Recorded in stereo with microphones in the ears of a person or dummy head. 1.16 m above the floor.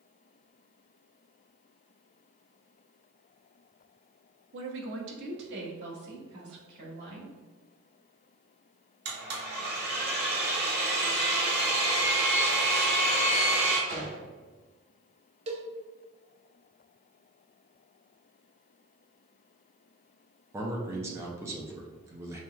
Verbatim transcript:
What are we going to do today, Elsie? Asked Caroline. Farmer Green's now was over, and with a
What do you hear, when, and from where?
4.5 s a woman speaking: 60° right (ahead or behind), 0.7 m
9.1 s a blender: 60° right (ahead or behind), 1.6 m
13.9 s a gunshot: 45° right (ahead or behind), 1.1 m
15.5 s a cowbell: 30° right (ahead or behind), 0.7 m
20.5 s a man speaking: 15° right (ahead or behind), 0.5 m